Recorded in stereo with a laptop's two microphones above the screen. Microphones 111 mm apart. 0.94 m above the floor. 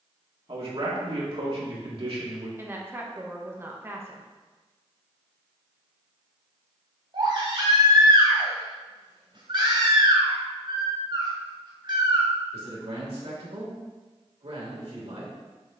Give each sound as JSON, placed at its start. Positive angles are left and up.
{"t": 0.5, "sound": "a man speaking", "side_deg": -55, "distance_m": 2.0}
{"t": 2.6, "sound": "a woman speaking", "side_deg": -20, "distance_m": 0.9}
{"t": 7.1, "sound": "a baby crying", "side_deg": -45, "distance_m": 2.5}
{"t": 12.5, "sound": "a man speaking", "side_deg": -75, "distance_m": 3.0}